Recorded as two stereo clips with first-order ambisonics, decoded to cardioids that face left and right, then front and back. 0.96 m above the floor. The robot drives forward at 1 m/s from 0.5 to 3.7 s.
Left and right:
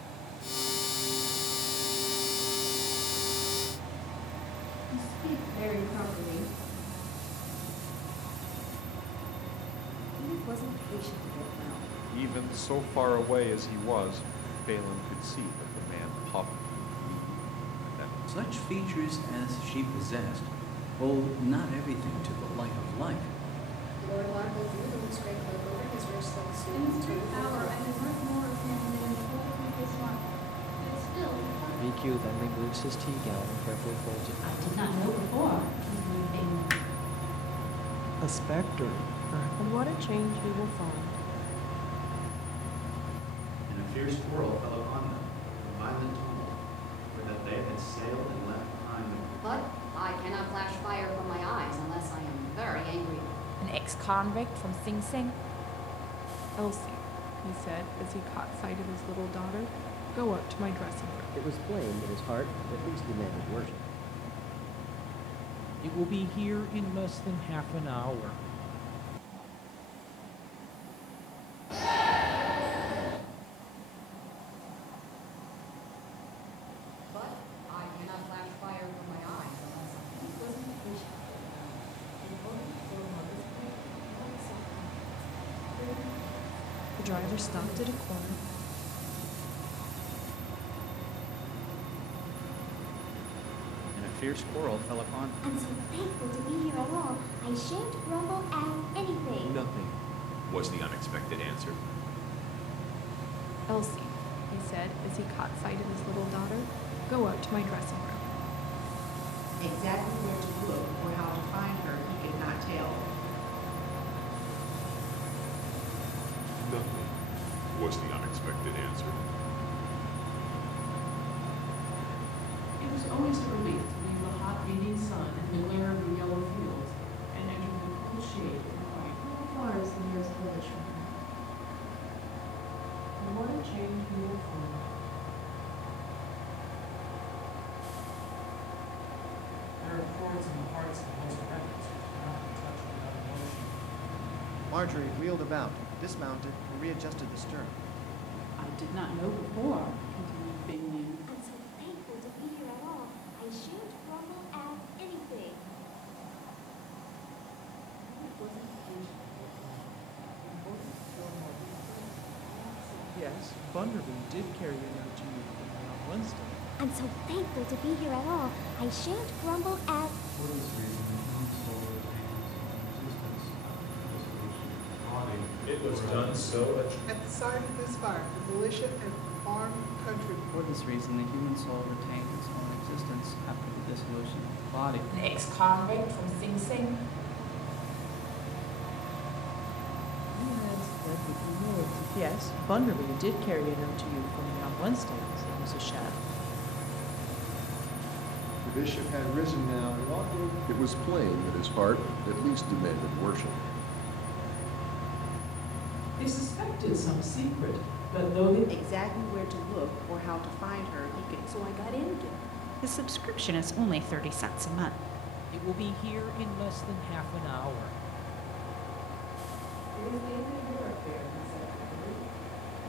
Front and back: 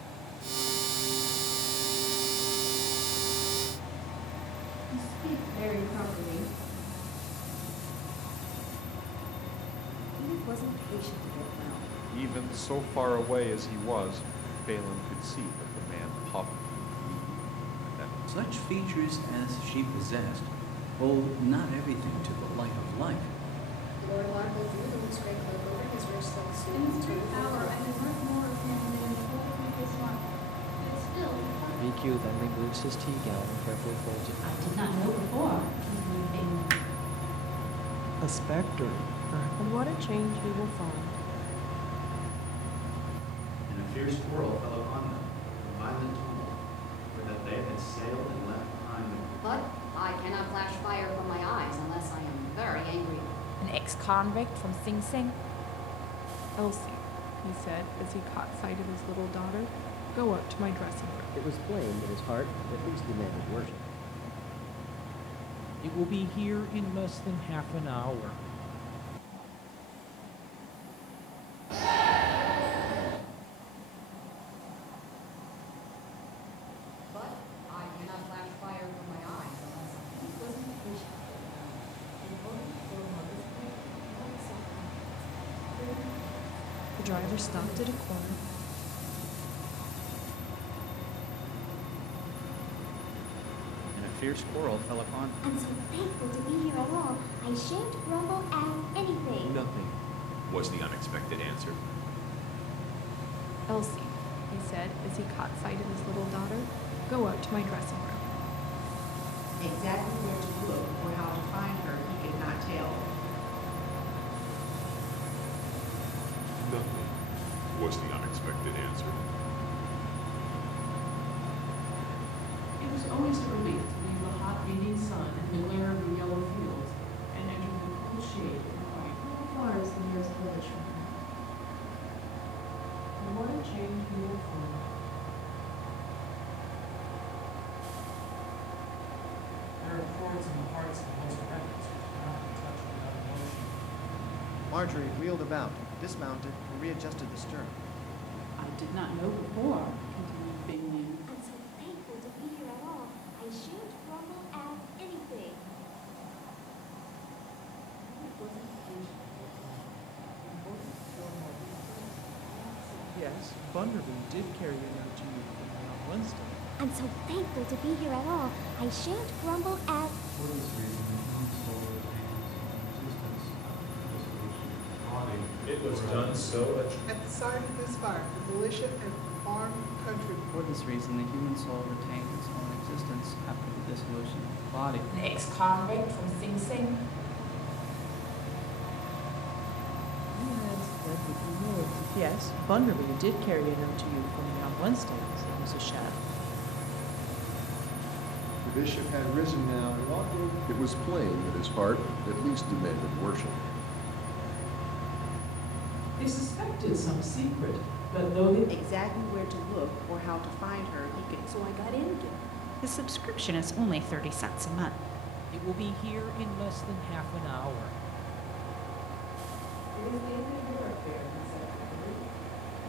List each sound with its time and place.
4.9 s a woman speaking: 65° left, 7.5 m
10.2 s a woman speaking: 5° left, 2.5 m
12.1 s a man speaking: 85° left, 1.1 m
18.3 s a man speaking: straight behind, 2 m
24.0 s a woman speaking: 15° right, 4.5 m
26.7 s a woman speaking: 5° right, 8.5 m
31.8 s a man speaking: 175° right, 0.5 m
34.4 s a woman speaking: 110° left, 5.5 m
36.7 s hammering: 160° left, 1.3 m
38.2 s a woman speaking: 145° right, 1.0 m
39.6 s a woman speaking: 65° left, 0.9 m
43.7 s a man speaking: 65° right, 8 m
49.4 s a woman speaking: 15° right, 3.5 m
53.6 s a woman speaking: 10° right, 1.0 m
56.6 s a woman speaking: 15° left, 0.6 m
61.4 s a man speaking: 30° right, 0.9 m
65.8 s a man speaking: 20° left, 0.5 m
71.7 s a shout: 160° left, 1.9 m
77.1 s a woman speaking: 90° right, 3.5 m
80.1 s a woman speaking: 80° left, 4.5 m
87.0 s a woman speaking: 40° left, 0.9 m
93.9 s a man speaking: 155° right, 0.9 m
95.4 s a woman speaking: straight ahead, 3.5 m
99.4 s a man speaking: 150° right, 1.6 m
103.7 s a woman speaking: 65° left, 0.9 m
109.6 s a woman speaking: 65° right, 8 m
116.6 s a man speaking: 145° right, 2 m
122.8 s a woman speaking: 50° left, 7 m
129.2 s a woman speaking: 20° right, 9.5 m
133.2 s a woman speaking: 55° right, 6 m
139.8 s a man speaking: 50° left, 7 m
144.7 s a man speaking: 50° right, 1.5 m
148.6 s a woman speaking: 160° right, 2 m
151.3 s a woman speaking: 75° left, 3 m
158.1 s a woman speaking: 100° right, 3 m
163.2 s a woman speaking: 155° right, 1.3 m
166.8 s a woman speaking: 135° left, 0.6 m
170.4 s a man speaking: 85° left, 8.5 m
175.7 s a man speaking: 70° left, 5 m
177.1 s a woman speaking: 130° right, 2.5 m
180.5 s a man speaking: 65° left, 1.5 m
185.1 s a woman speaking: 90° right, 5.5 m
190.4 s a man speaking: 70° left, 1.0 m
192.2 s a woman speaking: 165° left, 1.2 m
198.7 s a man speaking: 175° right, 2.5 m
200.7 s a man speaking: 105° right, 1.6 m
206.2 s a woman speaking: 70° left, 8.5 m
208.7 s a woman speaking: 35° left, 1.5 m
211.5 s a woman speaking: 175° left, 2 m
212.8 s a woman speaking: 115° right, 1.0 m
215.5 s a man speaking: 115° left, 0.9 m
220.0 s a woman speaking: 5° right, 4.5 m